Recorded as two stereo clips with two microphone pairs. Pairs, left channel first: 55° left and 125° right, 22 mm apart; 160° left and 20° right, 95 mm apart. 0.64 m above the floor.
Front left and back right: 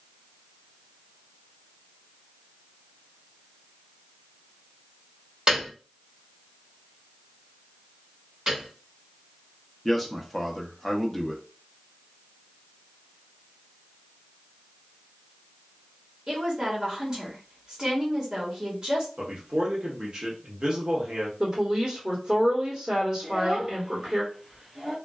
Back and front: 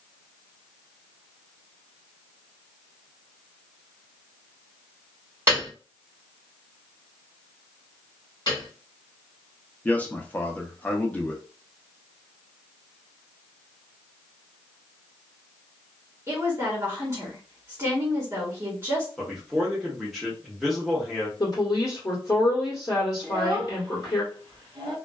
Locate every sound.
5.5 s a piano: 75° right, 1.4 m
8.5 s a piano: straight behind, 1.5 m
9.8 s a man speaking: 165° left, 0.6 m
16.3 s a woman speaking: 85° right, 1.3 m
19.2 s a man speaking: 110° right, 1.1 m
21.4 s a woman speaking: 170° right, 1.0 m
23.2 s a child speaking: 50° right, 1.3 m